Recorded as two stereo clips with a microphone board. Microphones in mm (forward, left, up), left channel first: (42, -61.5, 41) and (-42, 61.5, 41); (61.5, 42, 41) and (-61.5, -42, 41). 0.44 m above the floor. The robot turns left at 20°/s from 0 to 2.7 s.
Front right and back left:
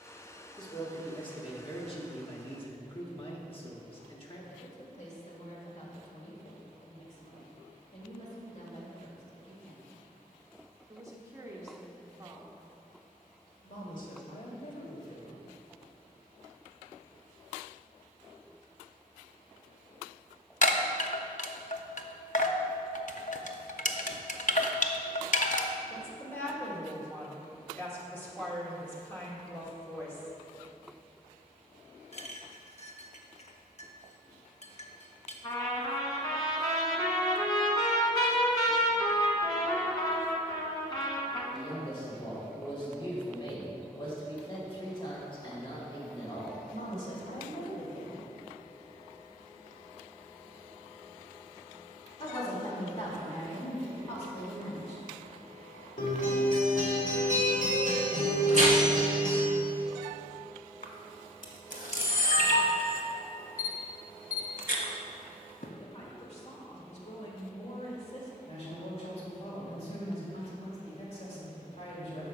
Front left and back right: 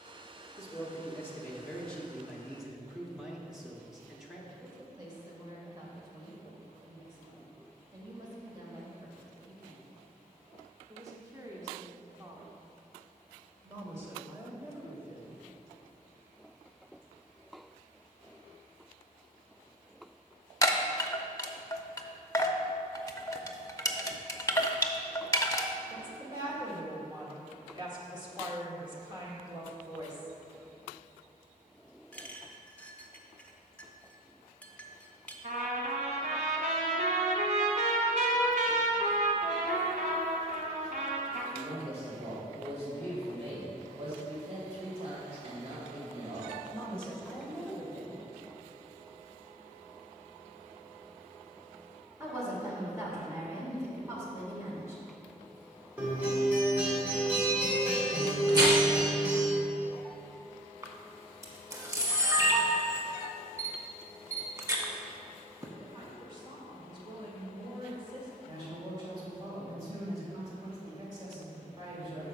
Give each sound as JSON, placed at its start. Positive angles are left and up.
{"t": 0.6, "sound": "a man speaking", "azimuth_deg": -20, "distance_m": 1.0}
{"t": 4.5, "sound": "a woman speaking", "azimuth_deg": -90, "distance_m": 1.6}
{"t": 10.9, "sound": "a woman speaking", "azimuth_deg": 170, "distance_m": 1.0}
{"t": 13.6, "sound": "a woman speaking", "azimuth_deg": -75, "distance_m": 1.5}
{"t": 20.6, "sound": "a chime", "azimuth_deg": -30, "distance_m": 0.5}
{"t": 25.9, "sound": "a woman speaking", "azimuth_deg": -120, "distance_m": 1.4}
{"t": 32.1, "sound": "a clink", "azimuth_deg": -45, "distance_m": 0.6}
{"t": 35.4, "sound": "a trumpet", "azimuth_deg": -115, "distance_m": 1.2}
{"t": 41.5, "sound": "a man speaking", "azimuth_deg": -105, "distance_m": 2.0}
{"t": 46.7, "sound": "a woman speaking", "azimuth_deg": -50, "distance_m": 2.0}
{"t": 52.2, "sound": "a woman speaking", "azimuth_deg": -85, "distance_m": 1.7}
{"t": 56.0, "sound": "a guitar", "azimuth_deg": -70, "distance_m": 1.8}
{"t": 58.5, "sound": "tearing paper", "azimuth_deg": -85, "distance_m": 1.9}
{"t": 60.8, "sound": "a camera shutter", "azimuth_deg": -75, "distance_m": 0.9}
{"t": 65.8, "sound": "a woman speaking", "azimuth_deg": -90, "distance_m": 1.6}
{"t": 68.5, "sound": "a man speaking", "azimuth_deg": -90, "distance_m": 2.5}